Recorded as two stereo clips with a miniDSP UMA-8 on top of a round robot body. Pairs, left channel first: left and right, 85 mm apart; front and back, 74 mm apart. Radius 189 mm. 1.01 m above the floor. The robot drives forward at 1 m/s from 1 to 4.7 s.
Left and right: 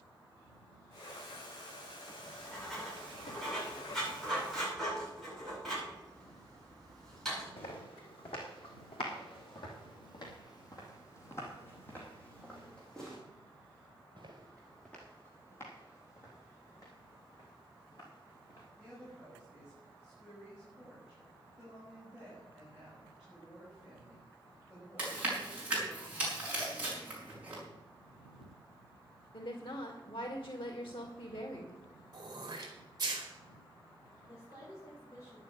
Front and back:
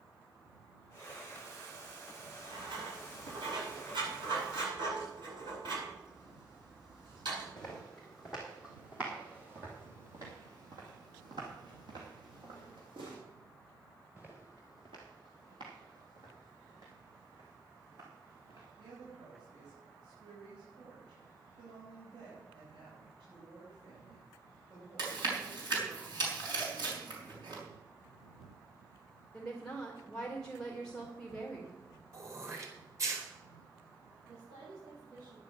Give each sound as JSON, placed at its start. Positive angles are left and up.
{"t": 2.2, "sound": "writing", "azimuth_deg": 170, "distance_m": 6.5}
{"t": 7.6, "sound": "footsteps", "azimuth_deg": 85, "distance_m": 3.0}
{"t": 14.2, "sound": "footsteps", "azimuth_deg": -110, "distance_m": 1.1}
{"t": 18.8, "sound": "a woman speaking", "azimuth_deg": 180, "distance_m": 6.5}
{"t": 25.0, "sound": "chewing", "azimuth_deg": -165, "distance_m": 5.0}
{"t": 29.3, "sound": "a woman speaking", "azimuth_deg": 85, "distance_m": 2.5}
{"t": 32.1, "sound": "throat clearing", "azimuth_deg": -135, "distance_m": 3.5}
{"t": 34.2, "sound": "a woman speaking", "azimuth_deg": 140, "distance_m": 7.0}